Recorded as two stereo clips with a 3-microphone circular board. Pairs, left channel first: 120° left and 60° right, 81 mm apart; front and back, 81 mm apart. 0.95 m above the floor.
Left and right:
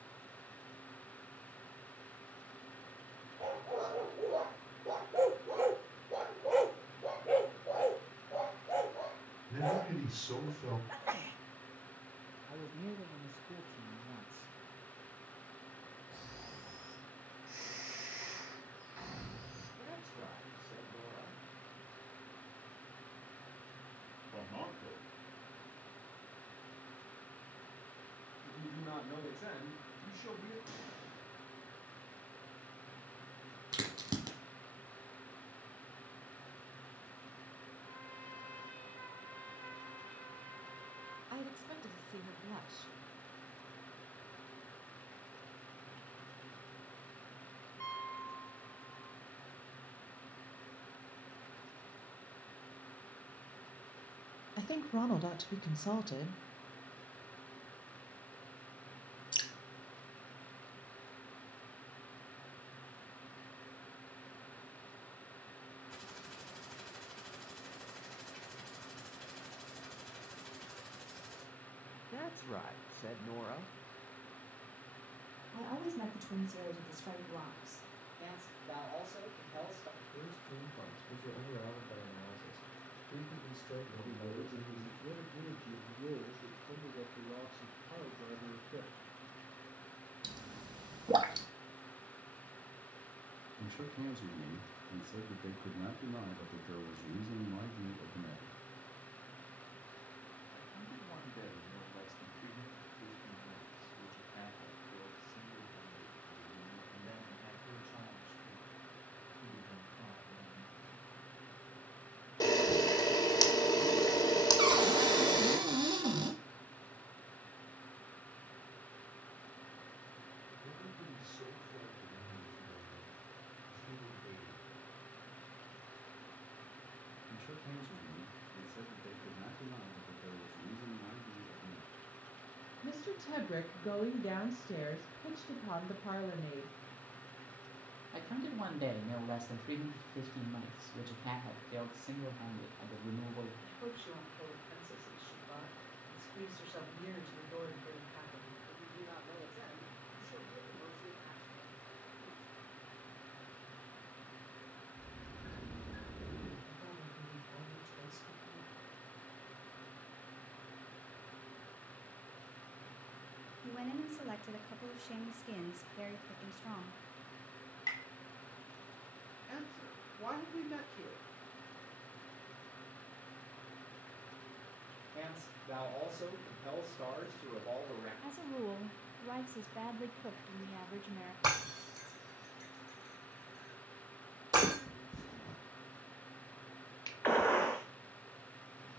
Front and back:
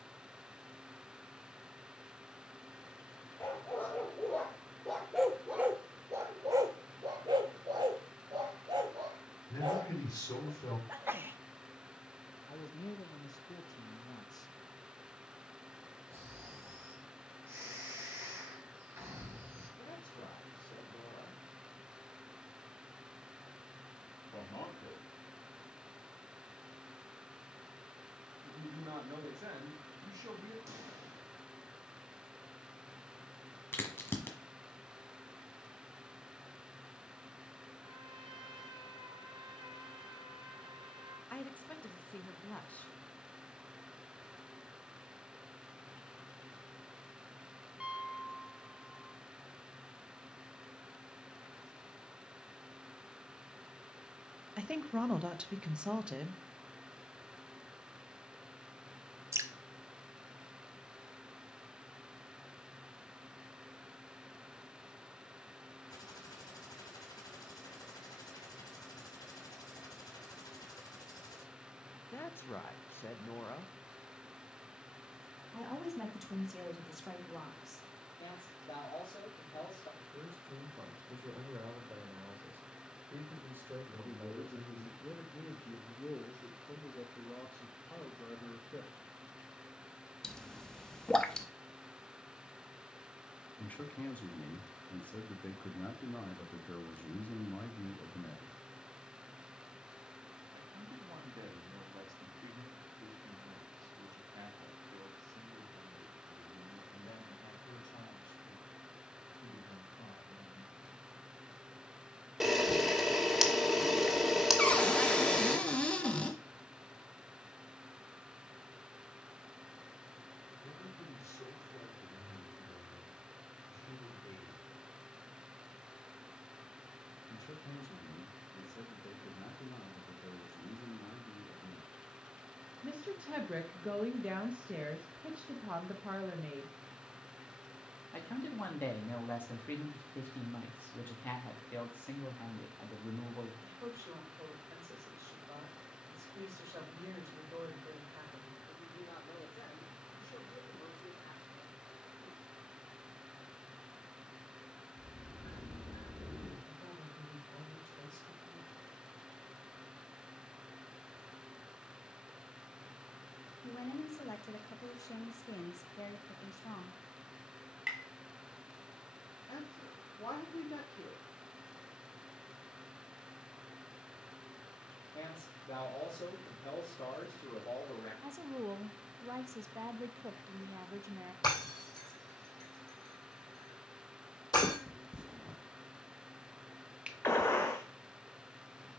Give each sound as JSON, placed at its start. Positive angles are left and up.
{"t": 3.4, "sound": "a dog barking", "azimuth_deg": -60, "distance_m": 1.5}
{"t": 9.5, "sound": "a man speaking", "azimuth_deg": 30, "distance_m": 3.0}
{"t": 10.9, "sound": "a sneeze", "azimuth_deg": -115, "distance_m": 0.6}
{"t": 12.5, "sound": "a man speaking", "azimuth_deg": -5, "distance_m": 0.8}
{"t": 16.1, "sound": "snoring", "azimuth_deg": -125, "distance_m": 3.5}
{"t": 19.8, "sound": "a woman speaking", "azimuth_deg": 10, "distance_m": 2.5}
{"t": 24.3, "sound": "a man speaking", "azimuth_deg": 35, "distance_m": 3.0}
{"t": 28.4, "sound": "a man speaking", "azimuth_deg": 150, "distance_m": 1.9}
{"t": 30.7, "sound": "a pop", "azimuth_deg": -130, "distance_m": 2.5}
{"t": 33.7, "sound": "a crack", "azimuth_deg": -55, "distance_m": 1.3}
{"t": 37.8, "sound": "a trumpet", "azimuth_deg": 180, "distance_m": 1.4}
{"t": 41.3, "sound": "a woman speaking", "azimuth_deg": -70, "distance_m": 0.7}
{"t": 47.8, "sound": "a piano", "azimuth_deg": 110, "distance_m": 1.0}
{"t": 54.6, "sound": "a woman speaking", "azimuth_deg": 105, "distance_m": 0.6}
{"t": 59.3, "sound": "dripping", "azimuth_deg": 130, "distance_m": 0.6}
{"t": 65.9, "sound": "typing on a keyboard", "azimuth_deg": 30, "distance_m": 3.0}
{"t": 72.1, "sound": "a woman speaking", "azimuth_deg": 55, "distance_m": 0.5}
{"t": 75.5, "sound": "a woman speaking", "azimuth_deg": -90, "distance_m": 1.7}
{"t": 78.2, "sound": "a man speaking", "azimuth_deg": -15, "distance_m": 3.0}
{"t": 80.0, "sound": "a man speaking", "azimuth_deg": 125, "distance_m": 1.3}
{"t": 83.9, "sound": "a man speaking", "azimuth_deg": -70, "distance_m": 1.0}
{"t": 90.2, "sound": "a pop", "azimuth_deg": -80, "distance_m": 0.8}
{"t": 93.6, "sound": "a man speaking", "azimuth_deg": -70, "distance_m": 1.2}
{"t": 100.5, "sound": "a man speaking", "azimuth_deg": 150, "distance_m": 1.3}
{"t": 106.9, "sound": "a man speaking", "azimuth_deg": 10, "distance_m": 2.5}
{"t": 112.4, "sound": "a camera shutter", "azimuth_deg": 95, "distance_m": 1.0}
{"t": 114.6, "sound": "a cupboard door", "azimuth_deg": -75, "distance_m": 0.9}
{"t": 120.6, "sound": "a man speaking", "azimuth_deg": -50, "distance_m": 2.0}
{"t": 127.3, "sound": "a man speaking", "azimuth_deg": 10, "distance_m": 1.3}
{"t": 132.8, "sound": "a woman speaking", "azimuth_deg": 110, "distance_m": 0.8}
{"t": 138.1, "sound": "a man speaking", "azimuth_deg": -60, "distance_m": 1.8}
{"t": 143.6, "sound": "a woman speaking", "azimuth_deg": -130, "distance_m": 4.0}
{"t": 148.7, "sound": "a man speaking", "azimuth_deg": -20, "distance_m": 3.5}
{"t": 155.0, "sound": "a sliding door", "azimuth_deg": 30, "distance_m": 2.5}
{"t": 156.7, "sound": "a man speaking", "azimuth_deg": -20, "distance_m": 3.5}
{"t": 163.6, "sound": "a woman speaking", "azimuth_deg": 20, "distance_m": 1.0}
{"t": 167.9, "sound": "tapping", "azimuth_deg": 105, "distance_m": 1.5}
{"t": 169.5, "sound": "a woman speaking", "azimuth_deg": 30, "distance_m": 2.0}
{"t": 175.1, "sound": "a man speaking", "azimuth_deg": -15, "distance_m": 1.9}
{"t": 178.2, "sound": "a woman speaking", "azimuth_deg": -125, "distance_m": 0.7}
{"t": 181.4, "sound": "breaking glass", "azimuth_deg": -30, "distance_m": 4.0}
{"t": 184.6, "sound": "a finger snap", "azimuth_deg": 105, "distance_m": 0.8}
{"t": 187.2, "sound": "a gunshot", "azimuth_deg": 55, "distance_m": 1.6}